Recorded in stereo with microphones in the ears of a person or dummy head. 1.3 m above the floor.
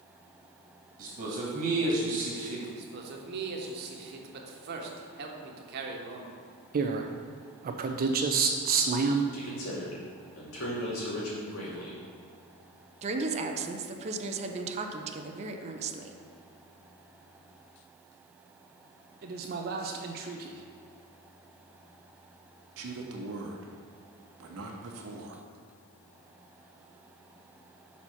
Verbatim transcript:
Dispose of me as you see fit. Dispose of me as you see fit, but first help me to carry it home. Here, a prodigious slam. She consented and turned on Sir Richard gravely. During his absence, the prisoners had been talking together very earnestly. It is my last entreaty. Shoot at the word, but not before.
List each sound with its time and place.
1.0 s a man speaking: 45° right (ahead or behind), 1.5 m
2.8 s a man speaking: 55° right (ahead or behind), 1.2 m
6.7 s a man speaking: 45° right (ahead or behind), 0.5 m
9.3 s a man speaking: 85° left, 2 m
13.0 s a woman speaking: 35° right (ahead or behind), 0.7 m
19.2 s a man speaking: 40° right (ahead or behind), 0.5 m
22.8 s a man speaking: 80° right, 1.1 m